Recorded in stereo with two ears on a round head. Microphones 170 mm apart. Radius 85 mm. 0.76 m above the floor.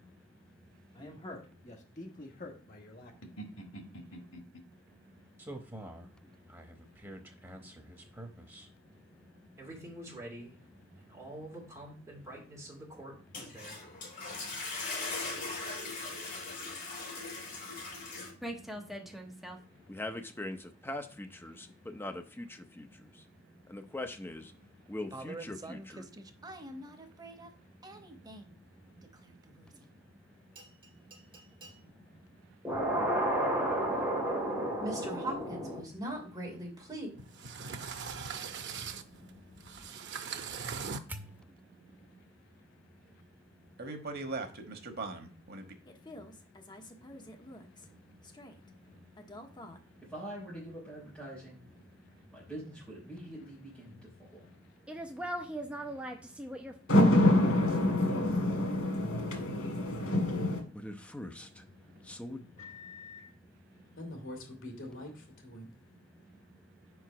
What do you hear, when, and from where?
0.9 s a man speaking: 25° left (ahead or behind), 2 m; by 3.1 s 50° left (ahead or behind), 1.3 m
3.2 s laughter: 65° left (ahead or behind), 1.5 m
5.4 s a man speaking: 15° right (ahead or behind), 0.7 m
9.6 s a man speaking: 15° right (ahead or behind), 3 m
13.3 s a toilet flushing: 45° left (ahead or behind), 3.5 m
18.4 s a woman speaking: centre (ahead or behind), 1.3 m
19.9 s a man speaking: 10° left (ahead or behind), 0.7 m
25.1 s a man speaking: 20° right (ahead or behind), 0.6 m
26.4 s a woman speaking: 20° right (ahead or behind), 0.9 m
30.6 s a bell: 25° right (ahead or behind), 2.5 m
32.6 s an explosion: 10° right (ahead or behind), 3 m
34.8 s a woman speaking: 20° right (ahead or behind), 2.5 m
37.2 s a sliding door: 55° right (ahead or behind), 0.6 m
41.1 s a pop: 10° right (ahead or behind), 0.5 m
43.8 s a man speaking: 50° right (ahead or behind), 1.1 m
45.9 s a woman speaking: 20° left (ahead or behind), 1.2 m
50.0 s a man speaking: 5° left (ahead or behind), 3.5 m
54.9 s a woman speaking: 5° right (ahead or behind), 0.5 m
56.9 s a door slam: 70° left (ahead or behind), 1.9 m
60.7 s a man speaking: 5° left (ahead or behind), 0.6 m
62.6 s a microwave: 80° left, 1.6 m
64.0 s a woman speaking: 70° left (ahead or behind), 2.5 m